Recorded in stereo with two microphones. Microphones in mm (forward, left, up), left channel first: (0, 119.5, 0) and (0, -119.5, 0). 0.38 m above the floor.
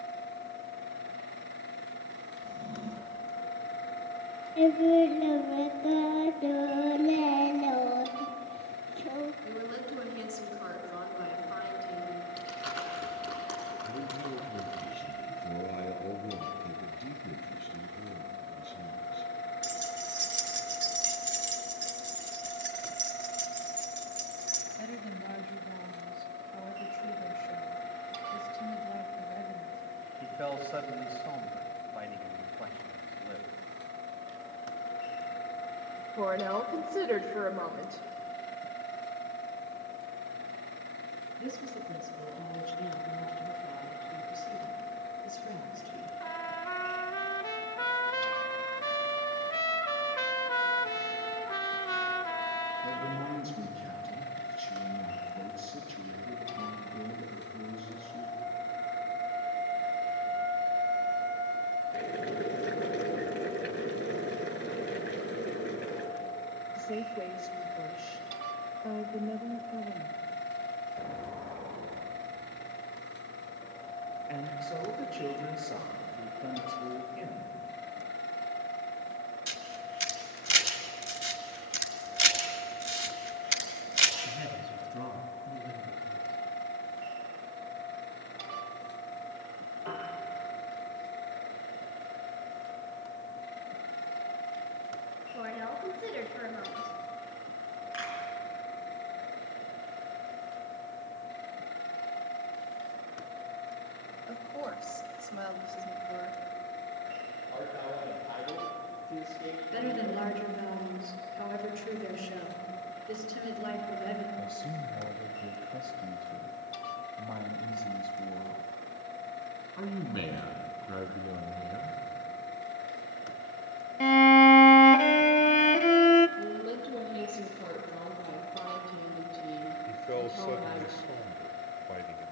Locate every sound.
2.4 s a drawer: 45° right (ahead or behind), 5 m
4.6 s singing: 25° left (ahead or behind), 2 m
9.4 s a woman speaking: 75° left (ahead or behind), 4.5 m
12.4 s crumpling: 85° left, 5 m
13.8 s a man speaking: 45° left (ahead or behind), 3 m
19.6 s keys jangling: 50° right (ahead or behind), 1.6 m
24.8 s a woman speaking: 40° left (ahead or behind), 2 m
30.2 s a man speaking: 5° right (ahead or behind), 2.5 m
36.2 s a woman speaking: 10° right (ahead or behind), 1.3 m
41.4 s a woman speaking: 35° left (ahead or behind), 5 m
46.2 s a trumpet: 15° left (ahead or behind), 1.0 m
52.8 s a man speaking: 25° right (ahead or behind), 5 m
58.4 s a flute: 40° right (ahead or behind), 6 m
61.9 s boiling: 50° left (ahead or behind), 3 m
66.8 s a woman speaking: centre (ahead or behind), 1.3 m
71.0 s an explosion: 40° right (ahead or behind), 6.5 m
74.3 s a man speaking: centre (ahead or behind), 6.5 m
79.5 s a camera shutter: 55° right (ahead or behind), 2.5 m
84.2 s a man speaking: 70° left (ahead or behind), 4 m
89.8 s a piano: 10° right (ahead or behind), 9.5 m
95.3 s a woman speaking: 5° left (ahead or behind), 5.5 m
97.9 s a clap: 55° left (ahead or behind), 4.5 m
104.3 s a woman speaking: 5° left (ahead or behind), 2.5 m
107.5 s a man speaking: 15° left (ahead or behind), 7.5 m
109.7 s a woman speaking: 35° right (ahead or behind), 5 m
114.3 s a man speaking: 20° right (ahead or behind), 1.6 m
119.8 s a man speaking: 15° left (ahead or behind), 4 m
124.0 s a violin: 30° left (ahead or behind), 0.5 m
126.4 s a woman speaking: 20° left (ahead or behind), 6 m
129.9 s a man speaking: 40° left (ahead or behind), 1.0 m